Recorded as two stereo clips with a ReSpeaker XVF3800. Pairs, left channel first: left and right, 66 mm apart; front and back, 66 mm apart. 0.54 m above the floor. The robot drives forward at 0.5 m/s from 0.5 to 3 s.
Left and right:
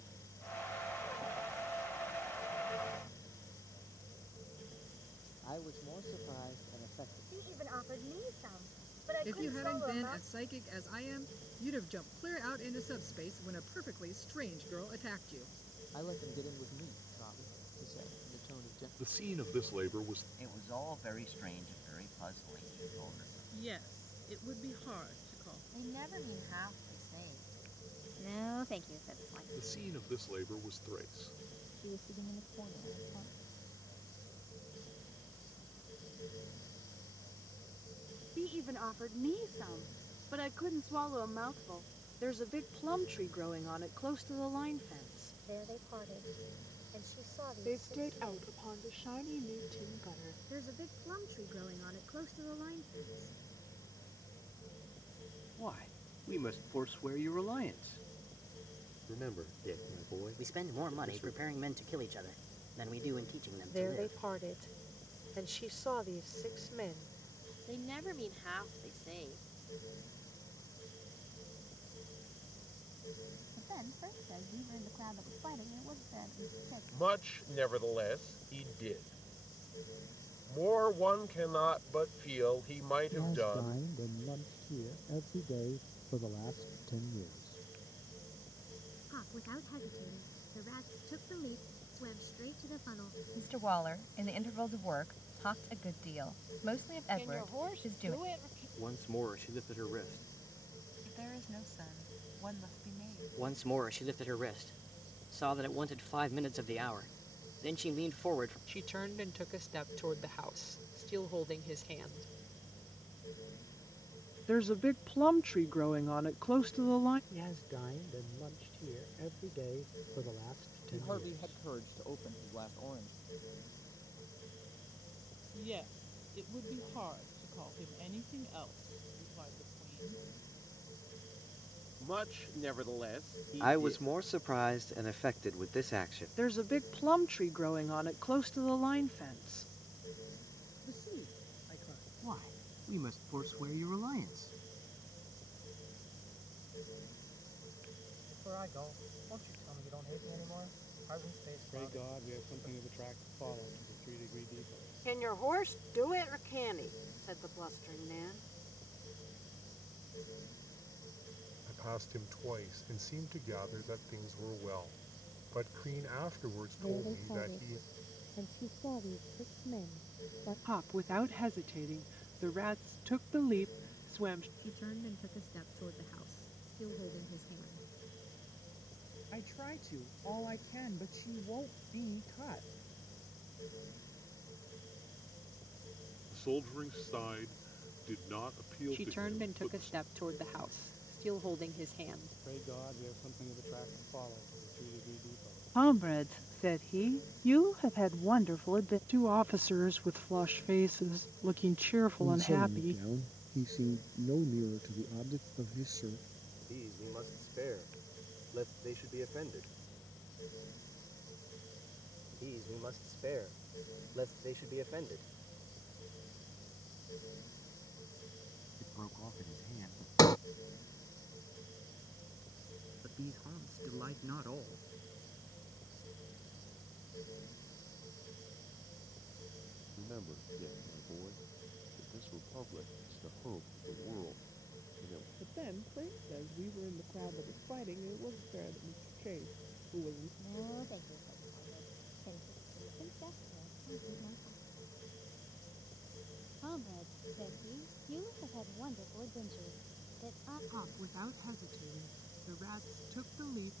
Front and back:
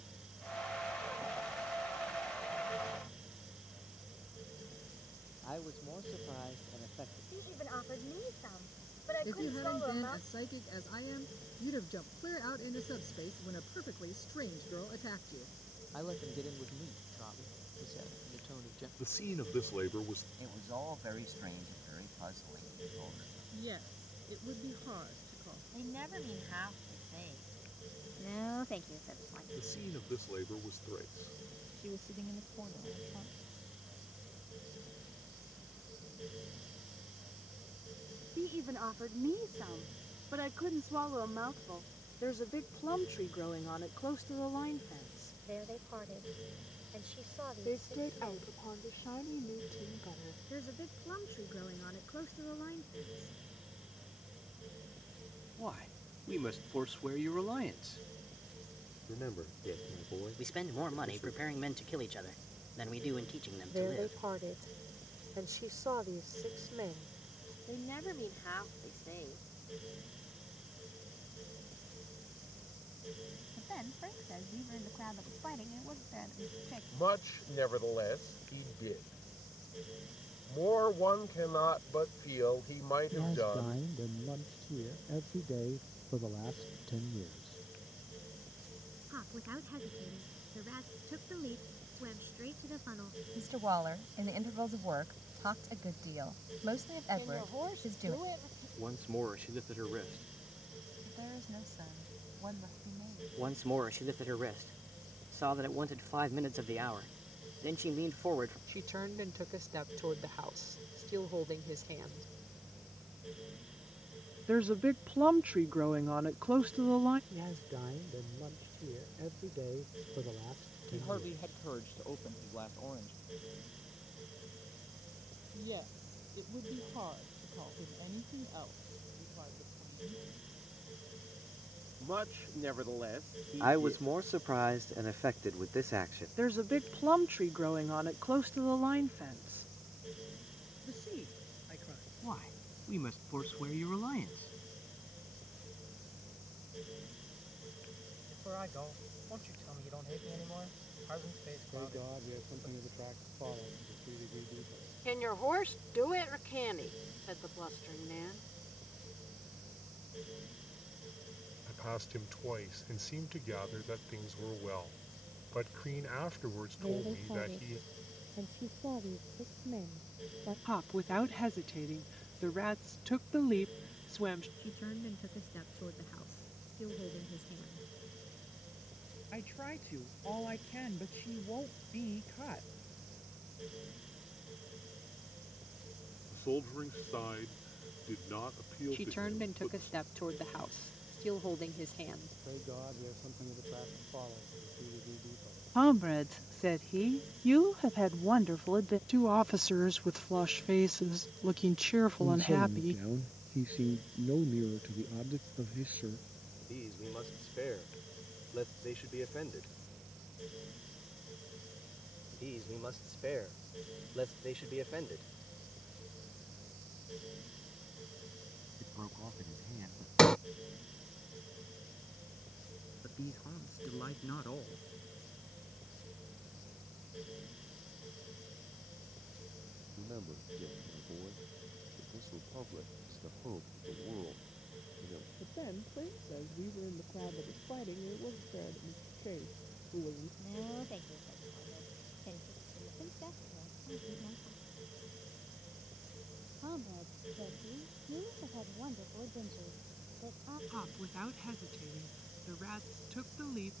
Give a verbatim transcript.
I was more surprised and affected. He even offered me some, but I if couldn't swallow If you hadn't been as psychic as I am, you'd have jumped clear out into subspace when a perfectly strange girl attacked you. I let them get in with me, Trotty, he said, in a tone of gentleness. The scene of this labor was... It was all very strange and very puzzling, he told her. Yes, it would be hard to call. They never mean half they say. No, thank you, said the swine. The scene of this labor was Thrace. She was sitting in a corner on a couch. He even offered me some, but I couldn't swallow a mouthful. There's a big plum tree growing on it close to the line fence. There they parted, and she saw these They stood out legs. upon the shiny new tin gutter. There's a big plum tree growing on it close to the line fence. Why, we must forswear your alliance. Remember, Dick, my boy. We spend more money preparing men to kill each other than we do in teaching them there to live. There they parted, and she saw these six men. They never mean half they say. But then Frank says we were in the crowd that was fighting, and it wasn't fair that we should pick. Much, nevertheless, he did. More one cannot but feel he might have done. He has dined and lunched here every day for the last ten years. Pop, without hesitating, the rats took the leap, swam straight to the funnel. Mister Waller, in the intervals of work, talked a good deal, mostly of Edward, Can your horse his doing. Do it? Once more she lifted her wrist. If there is no sun, one must be made. Once more she lifted her wrist, saw that it wanted five minutes of the hour. Then she leaned forward. She turned and took a step toward the house, still holding his hand. There's a big plum tree growing on it close to the line. He has dined and lunched here every day for the last ten years. He hardly had courage to open his last orange. Yes, it would be hard to call him anything else, replied the queen. Much, nevertheless, he I did. was more surprised and affected with this action. There's a big plum tree growing on it close to the line fence. The sea, I cried. Why? We must forswear your alliance. Before I go, won't you tell me you don't hate me anymore? Tarzan's face clouded. Thank God we have something of the track to follow to the three-degree depot. Can your horse do it, or can he? Said the blustering man. I passed him twice and seemed to gather that things were well. But Crean afterwards told me that he... And she saw these six men. But Pop, without hesitating, the rats took the leap, swam... She turned and took a step toward the house, still holding his hand. I try to, all I can, but she won't be cut. The soldiering side did not appeal she to She turned him, and took a step toward the house, still holding his hand. Pray God we have something of the track to follow to the three-degree depot. Comrades, said he, you have had wonderful adventures. Two officers with flushed faces, looking cheerful and happy. Down, he seemed no nearer to the object of his search. These we must spare, lest they should be offended. These we must spare, lest they should be offended. It broke off in his hand, but... But these haunts delight not all. Remember, Dick, my boy, that this republic is the hope of the world. And it... But then, Frank says we were in the crowd that was fighting, and it wasn't fair that Mister Chase, who was... No, thank you, said the swineherd, getting kisses from the princess and trying to eat more pie. Comrades, said he, you have had wonderful adventures, but I... Pop, without hesitating, the rats took the leap,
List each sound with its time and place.
5.4 s a man speaking: 75° left
7.3 s a woman speaking: 45° right
9.2 s a woman speaking: 5° right
15.9 s a woman speaking: 90° left
19.0 s a man speaking: 35° right
20.4 s a man speaking: 155° left
23.5 s a woman speaking: 175° right
25.7 s a woman speaking: 120° right
28.2 s a woman speaking: 10° left
29.6 s a man speaking: 5° left
31.8 s a woman speaking: 85° left
38.4 s a woman speaking: 150° right
42.2 s a woman speaking: 10° right
45.4 s a woman speaking: 110° right
47.6 s a woman speaking: 10° right
50.5 s a woman speaking: 50° right
55.6 s a man speaking: 85° left
59.1 s a man speaking: 20° left
60.4 s a man speaking: 80° right
63.7 s a woman speaking: straight behind
67.7 s a woman speaking: straight ahead
73.6 s a woman speaking: 85° right
76.9 s a man speaking: 15° left
83.1 s a man speaking: 85° left
89.1 s a woman speaking: 120° left
93.3 s a woman speaking: 155° left
97.2 s a woman speaking: 155° right
98.8 s a man speaking: 120° left
101.0 s a woman speaking: 170° right
103.4 s a man speaking: straight behind
108.7 s a woman speaking: straight behind
114.5 s a woman speaking: 145° left
117.3 s a man speaking: 160° left
120.9 s a man speaking: 60° left
125.5 s a woman speaking: 160° right
132.0 s a man speaking: 175° right
133.6 s a man speaking: straight behind
136.4 s a woman speaking: 155° left
140.8 s a man speaking: 85° left
142.2 s a man speaking: 65° right
148.3 s a man speaking: 110° right
151.7 s a man speaking: 155° left
155.1 s a woman speaking: 55° left
161.7 s a man speaking: 95° right
166.8 s a woman speaking: 125° left
170.7 s a woman speaking: 85° right
174.6 s a woman speaking: 50° left
179.3 s a woman speaking: 60° left
186.3 s a man speaking: 15° left
188.9 s a woman speaking: 50° right
192.4 s a man speaking: 150° left
195.8 s a woman speaking: 90° left
199.1 s a woman speaking: 105° right
202.2 s a man speaking: 115° right
206.6 s a man speaking: 75° right
212.3 s a man speaking: 105° right
218.8 s a man speaking: 130° left
220.2 s a sliding door: 75° left
223.0 s a man speaking: 45° right
230.0 s a man speaking: 155° right
235.4 s a woman speaking: 30° right
240.4 s a woman speaking: 65° left
246.6 s a woman speaking: straight behind
250.7 s a woman speaking: 100° right